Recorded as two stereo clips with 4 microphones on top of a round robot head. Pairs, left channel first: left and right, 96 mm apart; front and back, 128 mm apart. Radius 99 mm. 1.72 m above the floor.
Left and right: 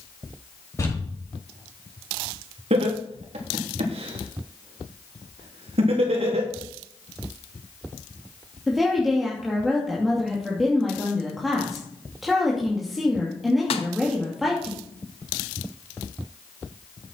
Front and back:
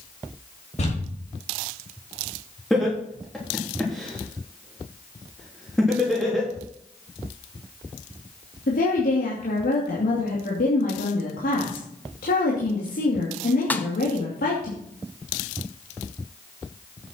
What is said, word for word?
The very day after I wrote that Mother had forbidden my going to the class, Charlie came to see her, and they had a regular fight to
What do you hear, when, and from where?
0.8 s crumpling: 35° left, 4 m
2.7 s laughter: 85° right, 3 m
8.7 s a woman speaking: straight ahead, 2.5 m
13.7 s a snare drum: 80° left, 1.0 m